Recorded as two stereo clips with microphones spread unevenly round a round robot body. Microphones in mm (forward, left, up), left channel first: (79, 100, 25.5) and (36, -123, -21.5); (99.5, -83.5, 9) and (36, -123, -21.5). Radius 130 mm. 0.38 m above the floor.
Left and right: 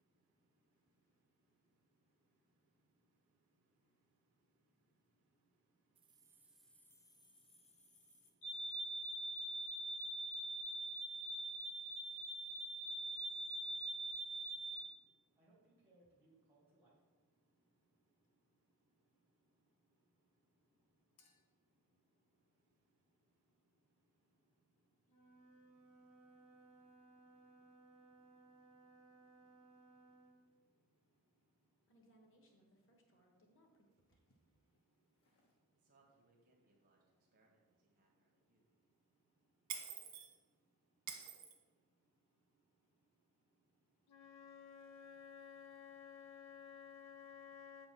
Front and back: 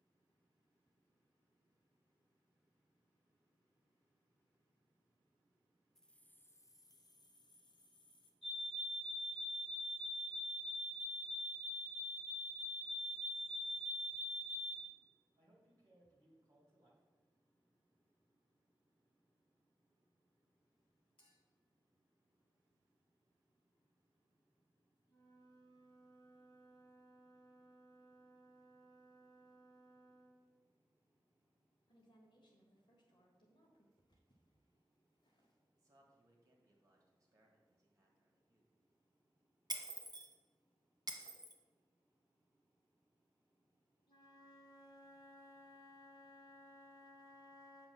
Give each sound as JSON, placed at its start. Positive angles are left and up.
{"t": 6.0, "sound": "keys jangling", "azimuth_deg": -80, "distance_m": 0.7}
{"t": 8.4, "sound": "a fire alarm", "azimuth_deg": 140, "distance_m": 2.5}
{"t": 15.3, "sound": "a man speaking", "azimuth_deg": -175, "distance_m": 2.5}
{"t": 21.2, "sound": "a clink", "azimuth_deg": 65, "distance_m": 1.4}
{"t": 25.1, "sound": "a flute", "azimuth_deg": 100, "distance_m": 1.9}
{"t": 31.9, "sound": "a woman speaking", "azimuth_deg": 60, "distance_m": 1.6}
{"t": 34.0, "sound": "footsteps", "azimuth_deg": 50, "distance_m": 1.5}
{"t": 35.8, "sound": "a man speaking", "azimuth_deg": -140, "distance_m": 1.9}
{"t": 39.7, "sound": "breaking glass", "azimuth_deg": -120, "distance_m": 1.2}
{"t": 44.1, "sound": "a flute", "azimuth_deg": 75, "distance_m": 1.0}